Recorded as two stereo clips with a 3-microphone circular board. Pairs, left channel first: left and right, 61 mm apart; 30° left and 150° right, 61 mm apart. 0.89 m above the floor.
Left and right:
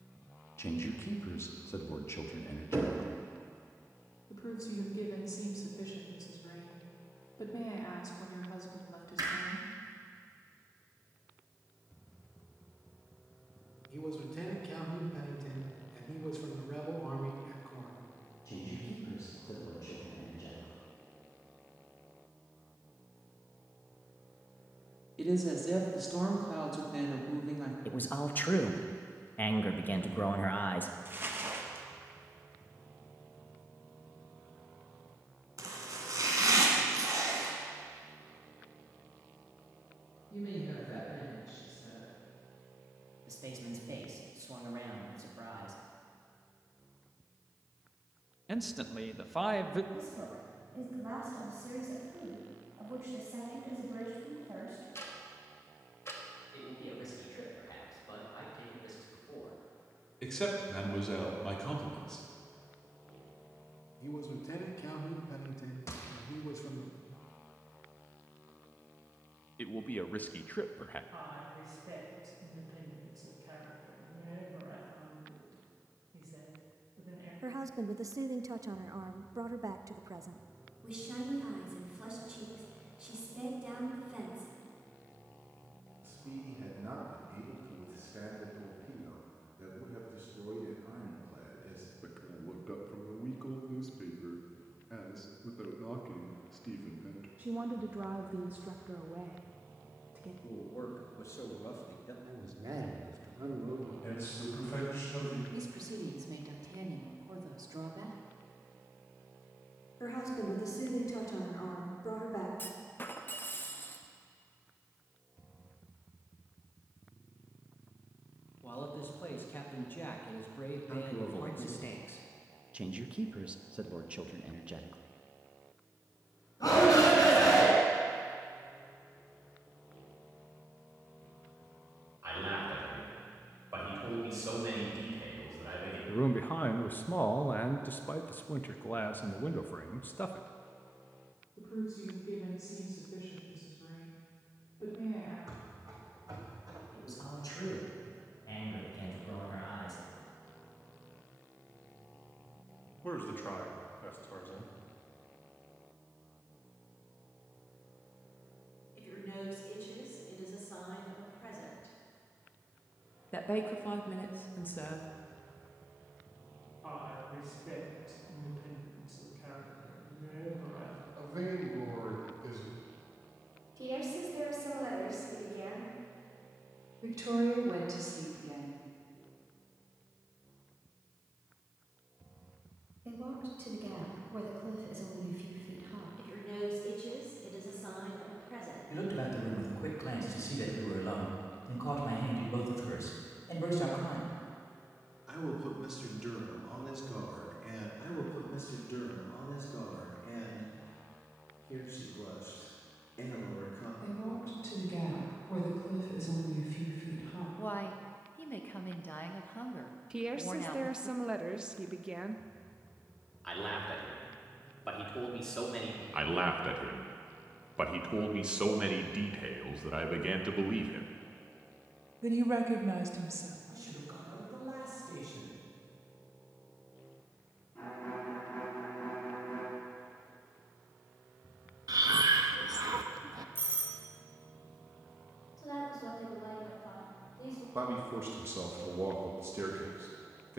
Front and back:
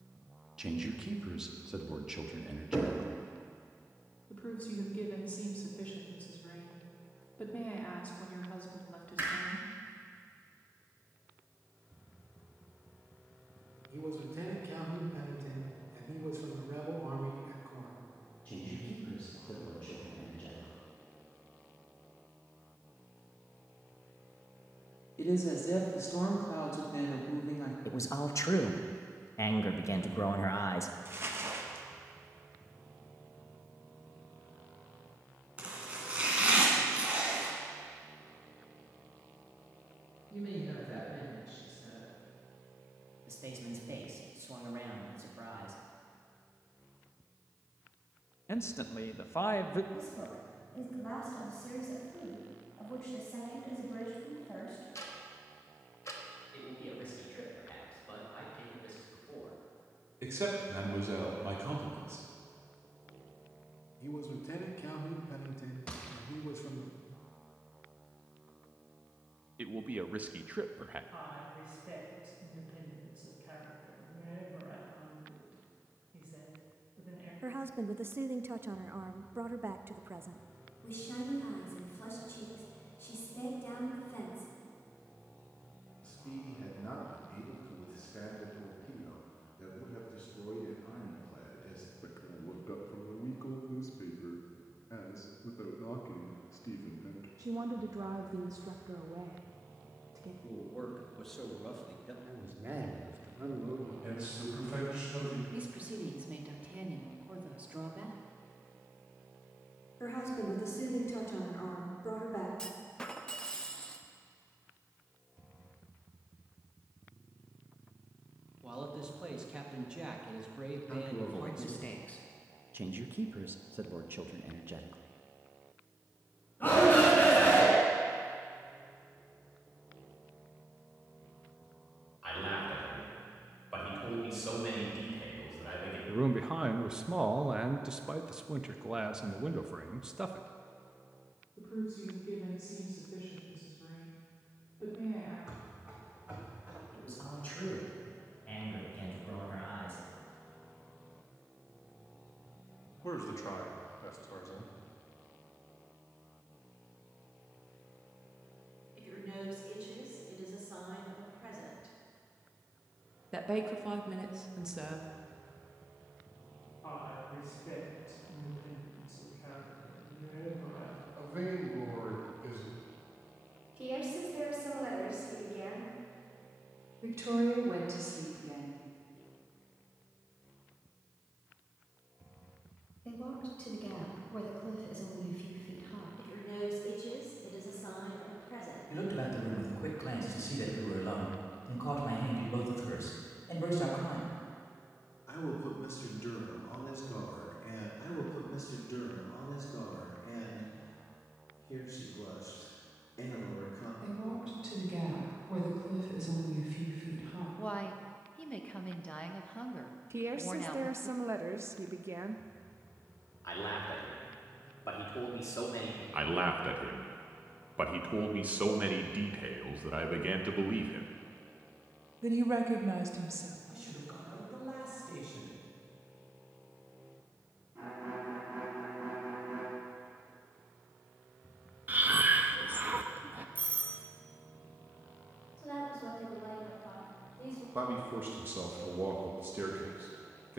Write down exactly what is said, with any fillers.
Change your keepers, said Lord Chiltern energetically. The proofs you have given seem sufficient, Missus Vrain. But may I ask when your husband left his home? He was Lieutenant Calhoun Pennington, and he was from the rebel army at Corinth. Change your keepers, said Lord Chiltern energetically. It is as if the storm clouds within are moving on. It was all true. Anger began to grow in her eyes. You may have that image, she said. The spaceman's face swung around in surprise. Instantly, the five... This book is the last of a series of three, of which the second is a bridge from thirst. It will be a risky trip, perhaps, but I've taken risks before. Accept, mademoiselle, my compliments. He was Lieutenant Calhoun Pennington, and he was from the... It will be a risky trip, perhaps. I respect independence of character wherever I find it, he said, with an air. Her husband, with a soothing touch on her arm, brought her back to the present. With shining eyes and flushed cheeks, she sped down the fence. Speedy had not been able to withstand a torpedo that would have destroyed an ironclad as quickly looked up from the week old newspaper as, without knocking, Stephen entered. She wanted to drive the instructor away. To get her work was so roughly done. I was mad enough to unload. It's the perfection of the... These proceedings made D'Artagnan and Porthos draw back. Her husband, with a soothing touch on her arm, brought her back. While at this place, Captain Jack and his brave band avoid mistakes. Change your keepers, said Lord Chiltern energetically. So many details that I think... The room behind was small, and despite the splintered glass in the window frame, stuffy. The proofs you have given seem sufficient, Missus Vrain. But may I ask? It was all true. Anger began to grow in her eyes. Where's the tribe? asked Tarzan. If your nose itches, it is a sign of a present. That bake for five minutes and serve. I respect independence of character wherever I... A vain lord is it? Pierre says there are some letters, he began. Victoria went to sleep again. They walked to the gap where the cliff is only a few feet high. If your nose itches, it is a sign of a present. He looked about the room with a quick glance to see that we were alone. And caught my hand in both of hers, and burst out crying. I will put Mister Durham on his guard, and I will put Mister Durham on his guard, and here she blushed. Anna will come. They walked to the gap where the cliff is only a few feet high. Why, he may come in dying of hunger. Pierre says there are some letters, he began. I laughed at him, but he told me so many... I laughed at him, but he told me so many details that I began to believe him. Then he recognized himself. I should have gone out at the last station. So that was what they were writing about. Bobby forced himself to walk up the staircase.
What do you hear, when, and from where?
0.6 s a man speaking: 130° left, 1.2 m
2.7 s knocking: 40° right, 2.5 m
4.3 s a woman speaking: 95° left, 2.0 m
9.2 s hammering: 90° right, 4.5 m
13.9 s a man speaking: 170° left, 2.5 m
18.4 s a man speaking: 95° left, 2 m
25.2 s a woman speaking: 5° right, 2 m
27.9 s a man speaking: 40° left, 0.8 m
31.1 s crumpling: 130° right, 0.9 m
35.6 s chopping: 85° right, 1.9 m
40.3 s a woman speaking: 120° left, 5.5 m
43.3 s a man speaking: 115° right, 1.9 m
48.5 s a man speaking: straight ahead, 0.6 m
49.9 s a woman speaking: 50° right, 4 m
55.0 s ticking: 50° left, 1.3 m
56.5 s a man speaking: 100° left, 4.5 m
60.2 s a man speaking: 170° left, 1.7 m
64.0 s a man speaking: 65° left, 1.4 m
65.9 s a gunshot: 95° left, 1.1 m
69.6 s a man speaking: 150° left, 0.6 m
71.1 s a woman speaking: 80° right, 4 m
77.4 s a woman speaking: 105° right, 0.6 m
80.8 s a woman speaking: 20° right, 2.5 m
86.0 s a man speaking: 40° right, 1.9 m
92.0 s a man speaking: 5° left, 1.4 m
97.4 s a woman speaking: 150° right, 0.6 m
100.4 s a man speaking: 115° left, 1.4 m
102.2 s a man speaking: 95° right, 1.5 m
104.0 s a man speaking: 135° left, 5.5 m
105.5 s a woman speaking: 85° right, 1.5 m
110.0 s a woman speaking: 70° left, 2.5 m
112.6 s a clunk: 95° left, 0.7 m
118.6 s a man speaking: 135° left, 1.4 m
120.9 s a man speaking: 80° left, 1.2 m
122.7 s a man speaking: 150° right, 0.6 m
126.6 s a shout: 90° left, 4.5 m
132.2 s a man speaking: 65° right, 4.5 m
136.1 s a man speaking: 135° left, 0.6 m
141.6 s a woman speaking: 85° left, 2.5 m
145.5 s running footsteps: 70° right, 3.5 m; by 146.8 s 85° right, 4.5 m
146.9 s a man speaking: 100° left, 5 m
153.0 s a man speaking: 35° left, 1.5 m
158.9 s a woman speaking: 140° left, 3.5 m
163.3 s a woman speaking: 135° left, 1.1 m
166.8 s a woman speaking: 20° right, 2.5 m
171.2 s a man speaking: 90° right, 4 m
173.8 s a woman speaking: 80° right, 3.5 m
177.0 s a woman speaking: 110° right, 2.5 m
183.1 s a woman speaking: 40° right, 3 m
186.2 s a woman speaking: straight ahead, 1.7 m
188.9 s a man speaking: 60° left, 2.5 m
195.3 s a man speaking: 10° right, 2.5 m
198.0 s a man speaking: 55° left, 2 m
204.0 s a woman speaking: 130° left, 4 m
207.6 s a woman speaking: 80° left, 0.9 m
210.1 s a woman speaking: 165° right, 0.6 m
213.4 s a man speaking: 10° left, 2 m
216.1 s a man speaking: 145° right, 0.9 m
222.2 s a woman speaking: 125° right, 1.2 m
223.7 s a man speaking: 70° right, 4.5 m
227.8 s a violin: 145° left, 4 m
231.9 s breathing: 90° right, 0.6 m
233.6 s a doorbell: 70° left, 0.9 m
235.6 s a woman speaking: 90° left, 4 m
237.8 s a man speaking: 115° right, 1.3 m